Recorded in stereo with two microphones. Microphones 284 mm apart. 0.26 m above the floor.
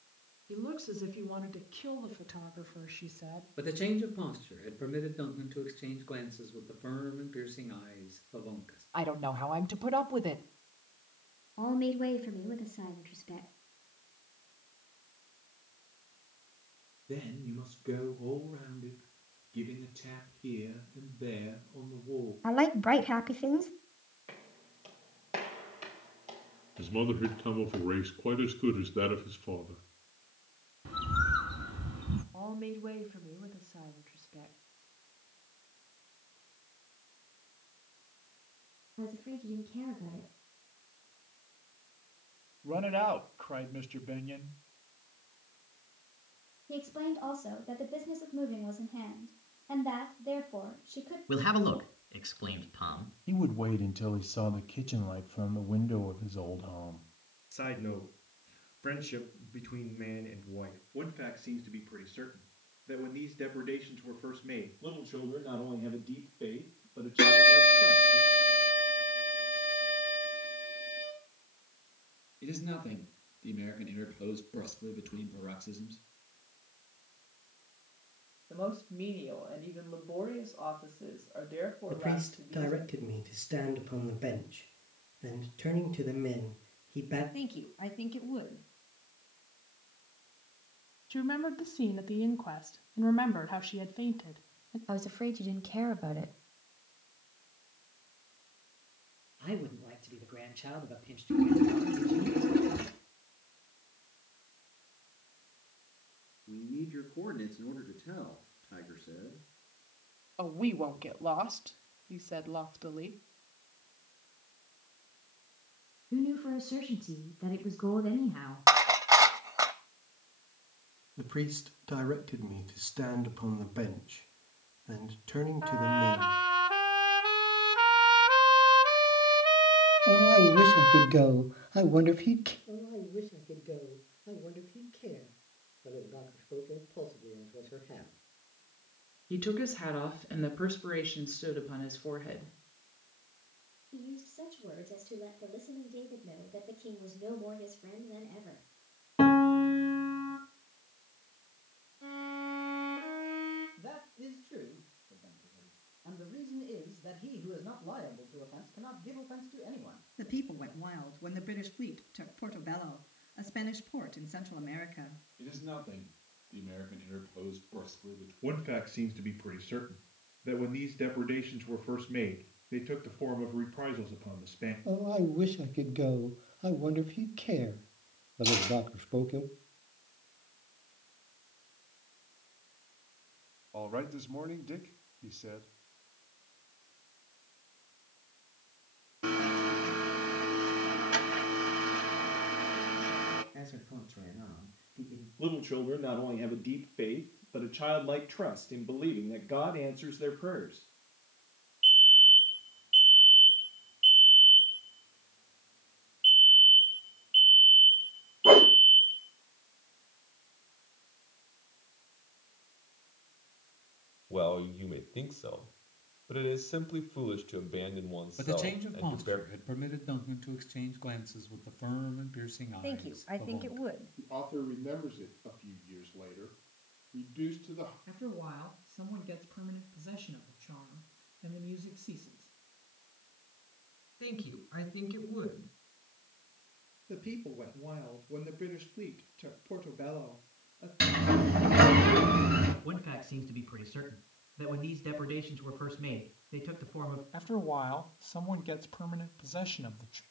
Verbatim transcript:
He looks as if he wanted to kill the photographer, she said. But the change of posture had permitted Duncan to exchange glances with the firm and piercing eyes of Uncas. I don't know how I'm to put up with it. All made way for me with a silent respect. Then you must go all round it, giving a tap here and there on the wall. I like bright, happy things. His mother had come of a race quite as good as that of his father. All made way for me with a silent respect. I was afraid you didn't care about it. Run it out, cried Mister Benyon. He explained also that the business of moving was in hand, and that, therefore, she could... We'll have a look, exclaimed Tom. He would wait until he saw the kitchen light from the window of his old home. Side note, friendship between man and wife. One fact seems to be pretty certain, that when these depredations were first made, little children not only have a deep faith, but a childlike trust. It is nothing, the American interposed brusquely between paroxysms. The most menial and even laborious offices are therefore... The priest directed me to stand upon the bench, and turning to the men, he bade... Thank you, I think it would. She remembered the scene at the inquest, and remembered how she had fainted. I was afraid you didn't care about it. I wouldn't like to be the grandchild of a pinched grandfather. We need your coordinates in order to tell, Tiger said. Oh, we won't get lost, he said loftily. Who knew for a certainty that it was gold anyhow? The priest directed me to stand upon the bench, and turning to the men... Oh, I wish I could go. I wonder if he'd care. Oh, I wish I could go. I wonder if he'd care. The little doctor spoke impulsively, as was her habit. He took his hat off, and the perspiration stood upon his forehead. He used such words as to let the listening David know that the king was no more his friend than ever. That is true, said Duncan. And the reason is that he who is not liable to offence cannot give offence to anyone. The people went wild when the British fleet took Portobello, a Spanish port in Central America. It is nothing, the American interposed brusquely. One fact seems to be pretty certain, that when these depredations were first made, they took the form of reprisals upon the Spanish. Oh, I wish I could go. I wonder if he'd care. The little doctor spoke of. All right this morning, Dick, he said. As her thoughts ran on, the little children not only have a deep faith, but a childlike trust in believing that God answers their prayers. Well, you may think so, but it is simply foolish to abandon oneself. But the change of posture had permitted Duncan to exchange glances with the firm and piercing eyes. Thank you. I think it would. The author remembers it a few years later, reduced to the... After a while, someone gets permanent possession of the charm, and the music ceases. Thank you. I think it would. The people went wild when the British fleet took Portobello. One fact seems to be pretty certain, that when these depredations were first made, they took the form of... After a while, someone gets permanent possession of the...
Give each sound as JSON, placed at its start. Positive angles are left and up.
{"t": 0.5, "sound": "a woman speaking", "side_deg": -60, "distance_m": 3.0}
{"t": 3.6, "sound": "a man speaking", "side_deg": 5, "distance_m": 4.5}
{"t": 8.9, "sound": "a woman speaking", "side_deg": -20, "distance_m": 1.0}
{"t": 11.6, "sound": "a woman speaking", "side_deg": 30, "distance_m": 2.5}
{"t": 17.1, "sound": "a man speaking", "side_deg": -20, "distance_m": 4.0}
{"t": 22.4, "sound": "a woman speaking", "side_deg": 5, "distance_m": 1.1}
{"t": 24.3, "sound": "footsteps", "side_deg": -20, "distance_m": 6.0}
{"t": 26.8, "sound": "a man speaking", "side_deg": -25, "distance_m": 2.5}
{"t": 30.9, "sound": "a bird", "side_deg": -65, "distance_m": 0.9}
{"t": 32.3, "sound": "a woman speaking", "side_deg": -30, "distance_m": 1.9}
{"t": 39.0, "sound": "a woman speaking", "side_deg": -30, "distance_m": 3.0}
{"t": 42.6, "sound": "a man speaking", "side_deg": -25, "distance_m": 1.4}
{"t": 46.7, "sound": "a woman speaking", "side_deg": -10, "distance_m": 6.5}
{"t": 51.3, "sound": "a man speaking", "side_deg": 55, "distance_m": 1.8}
{"t": 53.3, "sound": "a man speaking", "side_deg": 20, "distance_m": 0.9}
{"t": 57.5, "sound": "a man speaking", "side_deg": 35, "distance_m": 2.5}
{"t": 60.9, "sound": "a man speaking", "side_deg": -40, "distance_m": 5.0}
{"t": 64.8, "sound": "a man speaking", "side_deg": -15, "distance_m": 9.5}
{"t": 67.2, "sound": "a violin", "side_deg": 40, "distance_m": 2.0}
{"t": 72.4, "sound": "a man speaking", "side_deg": 20, "distance_m": 3.5}
{"t": 78.5, "sound": "a woman speaking", "side_deg": -5, "distance_m": 6.0}
{"t": 81.9, "sound": "a man speaking", "side_deg": -30, "distance_m": 5.0}
{"t": 87.3, "sound": "a woman speaking", "side_deg": 20, "distance_m": 2.5}
{"t": 91.1, "sound": "a woman speaking", "side_deg": 15, "distance_m": 1.9}
{"t": 94.9, "sound": "a woman speaking", "side_deg": -15, "distance_m": 1.0}
{"t": 99.4, "sound": "a man speaking", "side_deg": -30, "distance_m": 5.5}
{"t": 101.3, "sound": "a splash", "side_deg": -35, "distance_m": 1.8}
{"t": 106.5, "sound": "a man speaking", "side_deg": 35, "distance_m": 2.0}
{"t": 110.4, "sound": "a woman speaking", "side_deg": -25, "distance_m": 1.0}
{"t": 116.1, "sound": "a woman speaking", "side_deg": 5, "distance_m": 2.5}
{"t": 118.7, "sound": "dishes clattering", "side_deg": -10, "distance_m": 0.6}
{"t": 121.2, "sound": "a man speaking", "side_deg": -20, "distance_m": 2.5}
{"t": 125.6, "sound": "a trumpet", "side_deg": -15, "distance_m": 0.7}
{"t": 130.1, "sound": "a man speaking", "side_deg": -35, "distance_m": 1.2}
{"t": 132.7, "sound": "a man speaking", "side_deg": 10, "distance_m": 4.5}
{"t": 139.3, "sound": "a woman speaking", "side_deg": 5, "distance_m": 4.5}
{"t": 143.9, "sound": "a woman speaking", "side_deg": -35, "distance_m": 7.0}
{"t": 149.2, "sound": "a piano", "side_deg": 20, "distance_m": 1.9}
{"t": 152.0, "sound": "a violin", "side_deg": -50, "distance_m": 4.5}
{"t": 153.8, "sound": "a man speaking", "side_deg": -25, "distance_m": 7.0}
{"t": 160.2, "sound": "a woman speaking", "side_deg": 40, "distance_m": 1.8}
{"t": 165.4, "sound": "a man speaking", "side_deg": -10, "distance_m": 6.5}
{"t": 168.4, "sound": "a man speaking", "side_deg": -35, "distance_m": 5.0}
{"t": 174.8, "sound": "a man speaking", "side_deg": -25, "distance_m": 1.1}
{"t": 178.4, "sound": "a camera shutter", "side_deg": -15, "distance_m": 7.0}
{"t": 183.7, "sound": "a man speaking", "side_deg": -25, "distance_m": 1.5}
{"t": 189.2, "sound": "a blender", "side_deg": -55, "distance_m": 0.7}
{"t": 193.5, "sound": "a man speaking", "side_deg": -40, "distance_m": 6.0}
{"t": 195.4, "sound": "a man speaking", "side_deg": -10, "distance_m": 4.5}
{"t": 201.8, "sound": "a fire alarm", "side_deg": -25, "distance_m": 3.5}
{"t": 208.4, "sound": "a whoosh", "side_deg": -20, "distance_m": 3.0}
{"t": 214.3, "sound": "a man speaking", "side_deg": 20, "distance_m": 1.6}
{"t": 218.4, "sound": "a man speaking", "side_deg": 30, "distance_m": 1.6}
{"t": 222.8, "sound": "a woman speaking", "side_deg": -10, "distance_m": 1.1}
{"t": 224.2, "sound": "a man speaking", "side_deg": -30, "distance_m": 6.5}
{"t": 228.1, "sound": "a man speaking", "side_deg": -55, "distance_m": 3.5}
{"t": 234.2, "sound": "a woman speaking", "side_deg": 55, "distance_m": 2.5}
{"t": 237.1, "sound": "a woman speaking", "side_deg": -30, "distance_m": 4.5}
{"t": 241.0, "sound": "a sliding door", "side_deg": -35, "distance_m": 2.0}
{"t": 242.8, "sound": "a man speaking", "side_deg": -60, "distance_m": 2.0}
{"t": 247.3, "sound": "a man speaking", "side_deg": 20, "distance_m": 1.1}